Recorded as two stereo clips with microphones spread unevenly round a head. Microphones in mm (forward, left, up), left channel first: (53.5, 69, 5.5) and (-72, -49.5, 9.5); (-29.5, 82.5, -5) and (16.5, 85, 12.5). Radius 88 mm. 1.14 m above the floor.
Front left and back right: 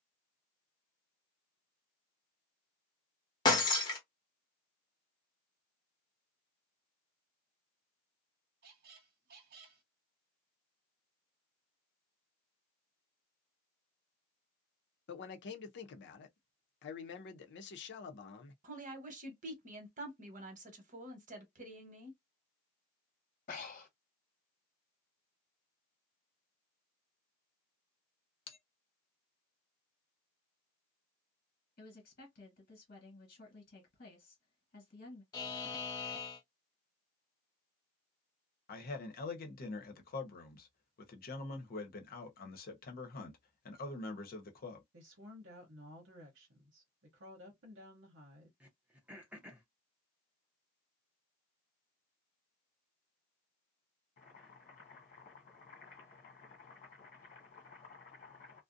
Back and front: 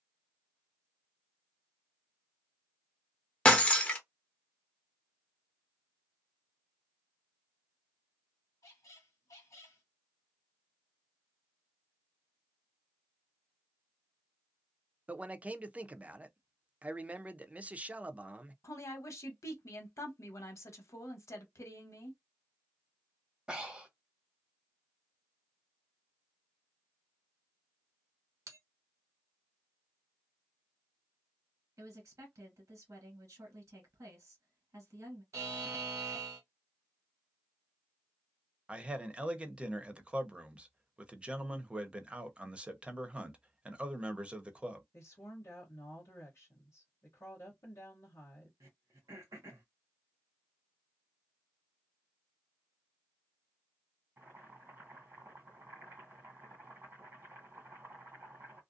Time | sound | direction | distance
3.5 | breaking glass | 105° left | 1.0 m
8.6 | a squeak | 145° right | 0.7 m
15.1 | a man speaking | 70° left | 0.6 m
18.6 | a woman speaking | 175° left | 1.0 m
23.5 | breathing | 35° left | 1.2 m
28.5 | a bell | 15° right | 0.5 m
31.8 | a woman speaking | 10° left | 1.4 m
35.3 | a buzzer | 15° right | 0.7 m
38.7 | a man speaking | 75° left | 0.8 m
44.9 | a woman speaking | 145° right | 0.9 m
48.6 | throat clearing | 55° right | 0.6 m
54.2 | boiling | 5° left | 1.5 m